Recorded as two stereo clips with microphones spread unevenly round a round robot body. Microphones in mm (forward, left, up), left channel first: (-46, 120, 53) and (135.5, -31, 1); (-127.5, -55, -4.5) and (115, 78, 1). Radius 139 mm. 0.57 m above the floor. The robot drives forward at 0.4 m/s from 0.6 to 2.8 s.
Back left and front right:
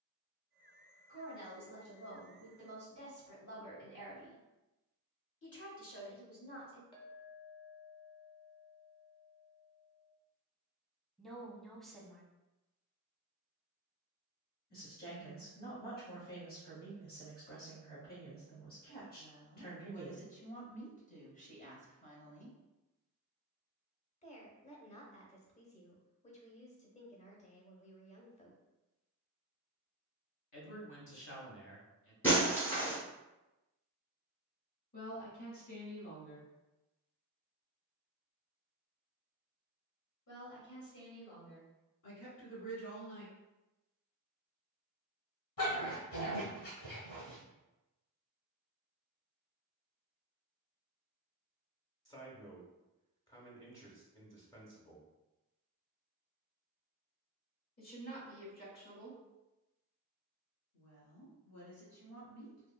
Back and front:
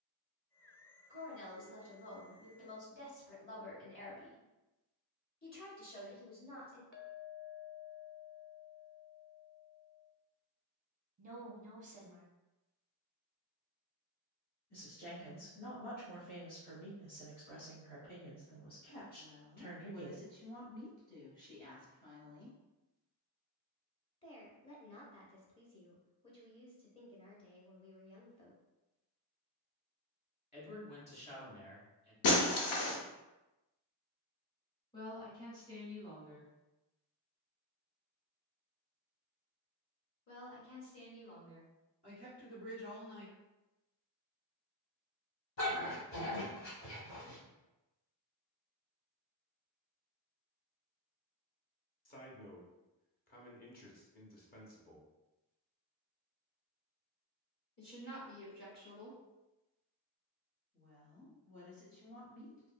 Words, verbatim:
Coronel was left alone with the most desperate lover in Araby. He tried to show that he was not. No, no, said Mark. Missus Jenkins, not much more famous for meekness in expressing her opinions than was Ketch, well, turned again. What is it you want me to do? She asked finally. There, let not that displease you, which we used to think in our day when we were young folk. Edward went to Chalamer and... Well, I can't stay any longer. Well, I can't stay any longer. I kept to the bridge all night. Side note, common interest indispensable. It should not be objectionable. Well, what is it you want me to do?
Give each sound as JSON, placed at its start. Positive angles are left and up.
{"t": 1.1, "sound": "a woman speaking", "azimuth_deg": 170, "distance_m": 1.6}
{"t": 5.4, "sound": "a woman speaking", "azimuth_deg": 165, "distance_m": 1.1}
{"t": 6.9, "sound": "a clink", "azimuth_deg": -150, "distance_m": 0.5}
{"t": 11.2, "sound": "a woman speaking", "azimuth_deg": 25, "distance_m": 0.6}
{"t": 14.7, "sound": "a woman speaking", "azimuth_deg": -175, "distance_m": 1.4}
{"t": 19.1, "sound": "a woman speaking", "azimuth_deg": 170, "distance_m": 0.8}
{"t": 24.2, "sound": "a woman speaking", "azimuth_deg": 180, "distance_m": 0.6}
{"t": 30.5, "sound": "a man speaking", "azimuth_deg": 150, "distance_m": 0.9}
{"t": 32.2, "sound": "breaking glass", "azimuth_deg": -135, "distance_m": 0.6}
{"t": 34.9, "sound": "a woman speaking", "azimuth_deg": 155, "distance_m": 1.1}
{"t": 40.3, "sound": "a woman speaking", "azimuth_deg": 175, "distance_m": 1.4}
{"t": 42.0, "sound": "a man speaking", "azimuth_deg": 155, "distance_m": 1.8}
{"t": 45.6, "sound": "a dog barking", "azimuth_deg": 170, "distance_m": 1.3}
{"t": 52.0, "sound": "a man speaking", "azimuth_deg": -130, "distance_m": 0.7}
{"t": 57.8, "sound": "a woman speaking", "azimuth_deg": -170, "distance_m": 1.2}
{"t": 60.7, "sound": "a woman speaking", "azimuth_deg": 150, "distance_m": 1.7}